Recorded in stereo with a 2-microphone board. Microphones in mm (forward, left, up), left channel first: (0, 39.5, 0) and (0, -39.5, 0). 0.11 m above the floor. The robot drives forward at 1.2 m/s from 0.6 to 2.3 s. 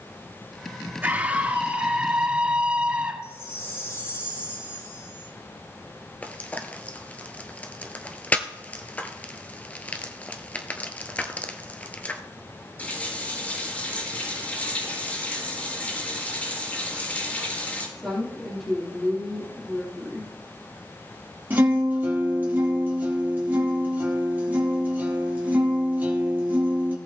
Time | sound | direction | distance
1.0 | a scream | 25° right (ahead or behind) | 2 m
3.2 | a chime | 35° left (ahead or behind) | 3 m
6.2 | frying | 20° left (ahead or behind) | 1.0 m
12.8 | a running tap | 20° left (ahead or behind) | 4 m
18.0 | a woman speaking | 5° left (ahead or behind) | 4 m
21.5 | a guitar | 25° right (ahead or behind) | 3 m